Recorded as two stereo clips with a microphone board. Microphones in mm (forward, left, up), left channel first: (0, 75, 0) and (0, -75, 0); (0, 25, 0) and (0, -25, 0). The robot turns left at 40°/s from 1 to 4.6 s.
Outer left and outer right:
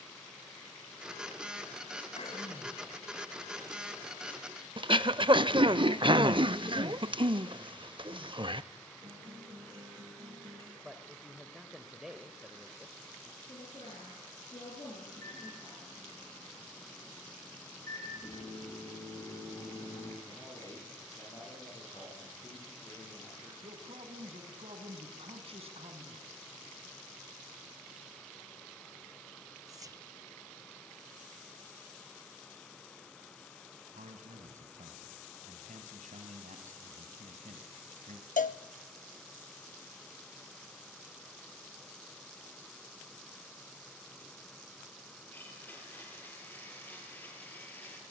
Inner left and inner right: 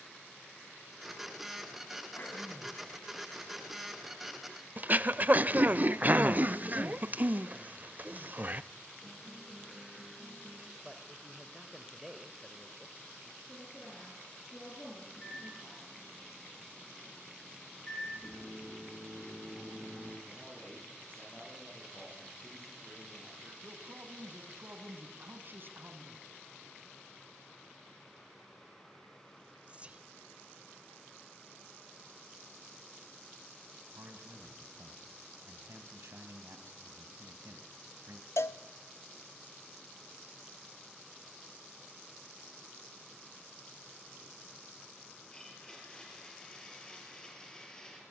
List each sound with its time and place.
2.1 s throat clearing: 45° left (ahead or behind), 3 m; by 2.8 s 25° left (ahead or behind), 3 m
4.8 s throat clearing: 35° right (ahead or behind), 0.5 m
9.0 s a guitar: 30° right (ahead or behind), 7.5 m
10.8 s a man speaking: 5° right (ahead or behind), 1.5 m
13.4 s a woman speaking: 25° left (ahead or behind), 7 m
15.1 s a microwave: 25° left (ahead or behind), 7 m
20.2 s a man speaking: 25° left (ahead or behind), 8.5 m
23.6 s a man speaking: 45° right (ahead or behind), 3.5 m
29.7 s whispering: 25° right (ahead or behind), 1.4 m
33.9 s a man speaking: 60° right (ahead or behind), 3 m
38.4 s a cowbell: 65° left (ahead or behind), 0.6 m
45.3 s a blender: 15° left (ahead or behind), 6.5 m